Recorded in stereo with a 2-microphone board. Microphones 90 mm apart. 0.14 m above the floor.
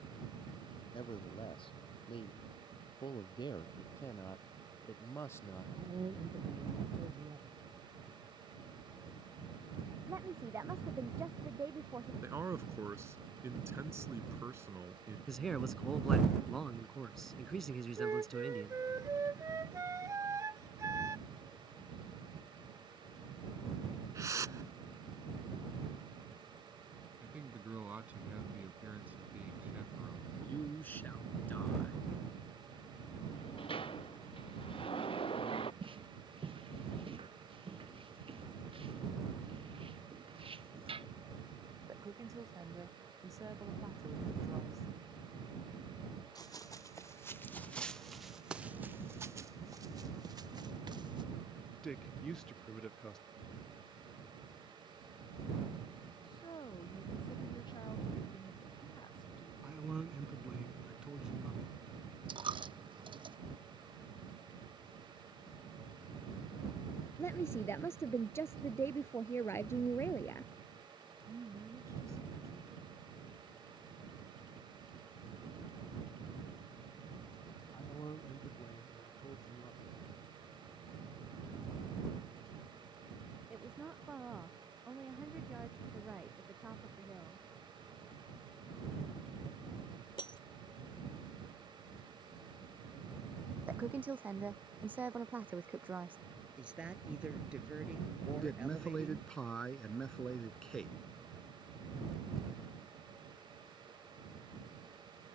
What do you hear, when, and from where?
0.9 s a man speaking: 70° left (ahead or behind); by 3.7 s 50° left (ahead or behind)
3.8 s a man speaking: 30° left (ahead or behind)
5.8 s a man speaking: 65° right (ahead or behind)
10.1 s a woman speaking: 30° right (ahead or behind)
12.2 s a man speaking: 30° right (ahead or behind)
15.3 s a man speaking: 5° left (ahead or behind)
18.0 s a flute: 35° right (ahead or behind)
24.1 s a whoosh: 40° right (ahead or behind)
27.2 s a man speaking: 20° right (ahead or behind)
30.4 s a man speaking: 20° left (ahead or behind)
33.3 s a sliding door: 85° left
35.8 s footsteps: 75° right (ahead or behind); by 41.0 s 90° right
41.9 s a woman speaking: 35° right (ahead or behind)
46.4 s running footsteps: 45° left (ahead or behind); by 51.3 s 55° right (ahead or behind)
51.8 s a man speaking: 5° left (ahead or behind)
56.2 s a woman speaking: 55° left (ahead or behind)
59.6 s a man speaking: 10° right (ahead or behind)
62.3 s a dropped coin: 75° right (ahead or behind)
67.2 s a woman speaking: 30° left (ahead or behind)
71.3 s a woman speaking: 35° right (ahead or behind)
77.7 s a man speaking: 50° left (ahead or behind)
83.5 s a woman speaking: 10° right (ahead or behind)
90.2 s breaking glass: 60° left (ahead or behind)
93.7 s a woman speaking: 20° right (ahead or behind)
96.6 s a woman speaking: 15° right (ahead or behind)
98.3 s a man speaking: 10° left (ahead or behind)